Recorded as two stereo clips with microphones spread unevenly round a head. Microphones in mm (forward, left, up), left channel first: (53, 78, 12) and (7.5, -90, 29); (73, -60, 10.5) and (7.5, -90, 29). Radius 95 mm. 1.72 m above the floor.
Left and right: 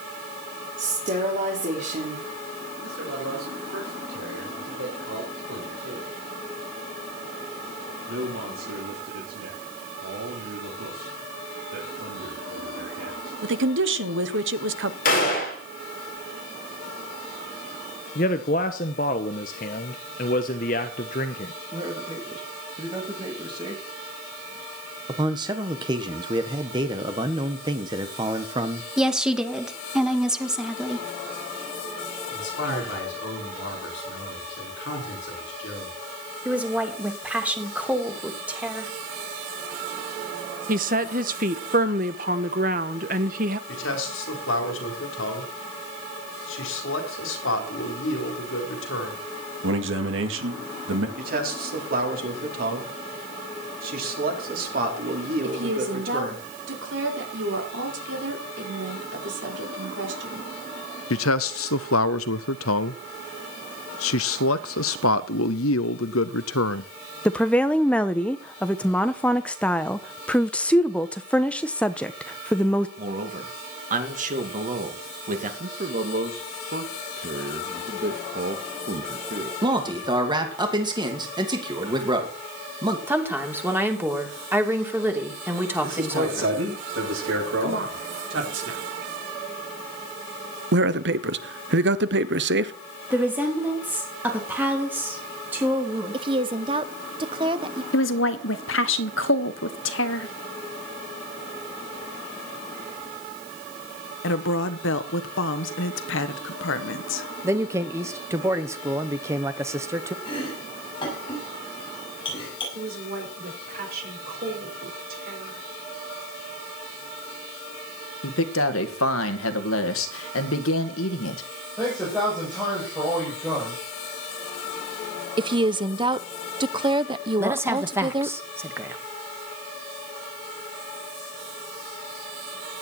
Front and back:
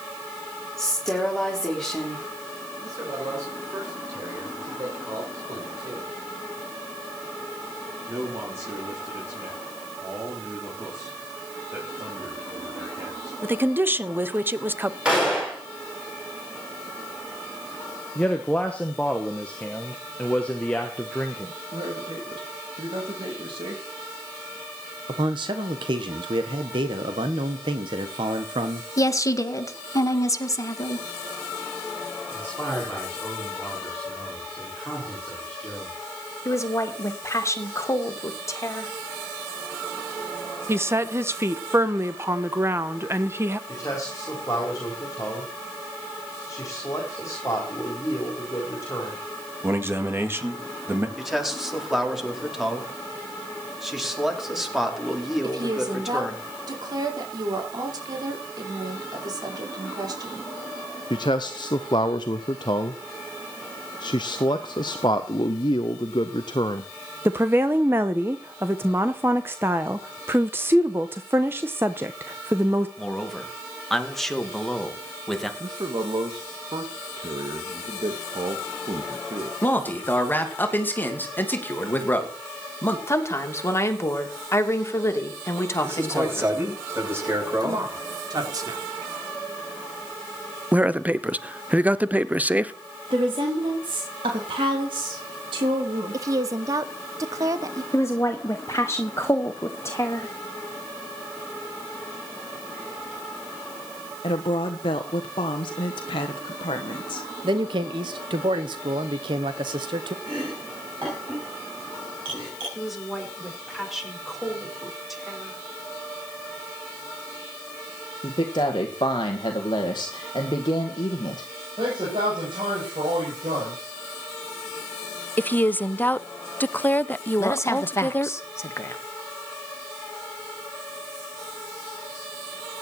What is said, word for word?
Sterilization. Mister Barbaros, first Terran, he that called Splinter too. No monster lifted its neck. All knew the hoofs that thundered over their heads. The condition with which it was cut. He had a glass and bottle in his hand and was in the act of drinking. Where are the papers? Have you got the papers safe? Upon several occasions, we have had data of unknown things that have fallen from... Yes, she did, and I miss her sadly. Inspired by his own barbarous nose and the contents of his joke. He was white with passion, cold with terror. He set his feet firmly upon the ground, and he... Ha- he tests the flowers with her tongue. She selects a spot that will yield a good return. One examination, the... Ma- he tests the flowers with her tongue. She selects a spot that will yield a good return. Declare that you are altogether ignorant of the subject in question. She tests the flowers with her tongue. She selects a spot that will yield a good return. The prevailing melody of its monophonic style proved suitable to furnish a subject for the most... Moreover, I will show below, without... Mister Ludlow's first terrier is a bit called Splinter too. Claw teeth are wrapped up in skins and secured with rope. Month. Sometimes, when I am bored, I ring for Liddy, and we talk things over. This is quite sudden, said the Scarecrow. Come on, tell us now. Where are the papers? Have you got the papers safe? The resemblance of a palace to a room. If he is in doubt, declare that he was white with passion, cold with terror. And a broad belt with bombs in its padded compartments. Then you came east to boarding school and became like a sister to... He was white with passion, cold with terror. He picked out a fine head of lettuce and began eating it. Thanks a thousand times for all you've done. If he is in doubt, declare that you Let are us have altogether... the facts, said Graham.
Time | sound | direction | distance
0.8 | a woman speaking | 65° right | 4 m
2.8 | a man speaking | 125° right | 5.5 m
8.1 | a man speaking | 105° right | 4.5 m
13.4 | a woman speaking | 95° right | 1.2 m
15.1 | a gunshot | 125° left | 4 m
18.1 | a man speaking | 120° left | 0.9 m
21.7 | a man speaking | 175° right | 3.5 m
25.1 | a man speaking | 175° right | 1.5 m
29.0 | a woman speaking | 20° right | 2 m
32.3 | a man speaking | 105° left | 6 m
36.5 | a woman speaking | 25° right | 3 m
40.7 | a woman speaking | 130° right | 1.0 m
43.7 | a man speaking | 100° left | 4 m
49.6 | a man speaking | 105° right | 2.5 m
51.2 | a man speaking | 70° right | 5 m
55.4 | a woman speaking | 135° right | 4.5 m
61.1 | a man speaking | 85° left | 0.6 m
67.2 | a woman speaking | 165° left | 0.8 m
73.0 | a man speaking | 60° right | 2.5 m
75.6 | a man speaking | 145° right | 1.7 m
79.6 | a man speaking | 40° right | 2.5 m
83.1 | a woman speaking | 25° right | 3 m
85.8 | a man speaking | 105° right | 8.5 m
87.6 | a man speaking | 135° right | 4 m
90.7 | a man speaking | 85° right | 1.0 m
93.1 | a woman speaking | 175° left | 3.5 m
96.1 | a woman speaking | 160° right | 0.8 m
97.9 | a woman speaking | 100° left | 1.2 m
104.2 | a woman speaking | 65° left | 1.3 m
107.4 | a man speaking | straight behind | 1.0 m
110.2 | chopping | 140° left | 6.5 m
112.8 | a woman speaking | 70° right | 5.5 m
118.2 | a man speaking | 85° left | 1.8 m
121.8 | a man speaking | 165° left | 8 m
125.4 | a woman speaking | 45° right | 0.8 m
127.4 | a man speaking | 30° right | 1.8 m